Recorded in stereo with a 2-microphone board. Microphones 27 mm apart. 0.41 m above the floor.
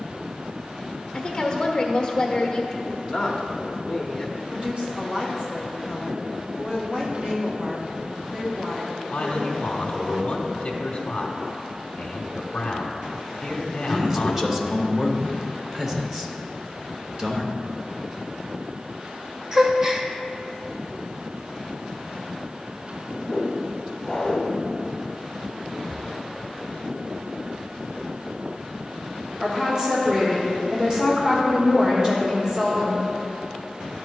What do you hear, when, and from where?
1.1 s a woman speaking: 25° left (ahead or behind), 1.0 m
2.7 s a man speaking: 20° left (ahead or behind), 0.9 m
4.4 s a woman speaking: 55° right (ahead or behind), 2 m
9.1 s a man speaking: 30° left (ahead or behind), 1.2 m
13.8 s a man speaking: 20° right (ahead or behind), 0.8 m
19.5 s a gasp: 25° right (ahead or behind), 0.7 m
23.2 s a whoosh: 20° left (ahead or behind), 0.9 m
29.4 s a woman speaking: 30° right (ahead or behind), 1.3 m